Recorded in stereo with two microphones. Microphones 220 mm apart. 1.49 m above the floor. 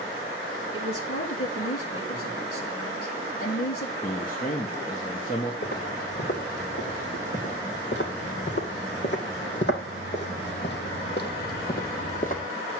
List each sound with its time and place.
0.7 s a woman speaking: 75° left (ahead or behind), 3.5 m
4.0 s a man speaking: 35° left (ahead or behind), 1.5 m
5.6 s footsteps: 50° left (ahead or behind), 5 m; by 12.5 s 35° left (ahead or behind), 1.9 m